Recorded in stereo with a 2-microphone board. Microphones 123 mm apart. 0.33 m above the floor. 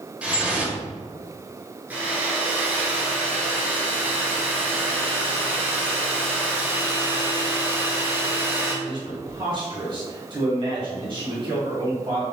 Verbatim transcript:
It is preposterous to imagine that she would kill her own father.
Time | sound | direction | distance
0.2 | dripping | 10° right (ahead or behind) | 0.8 m
1.9 | a hair dryer | 15° right (ahead or behind) | 1.2 m
8.8 | a man speaking | 40° right (ahead or behind) | 1.9 m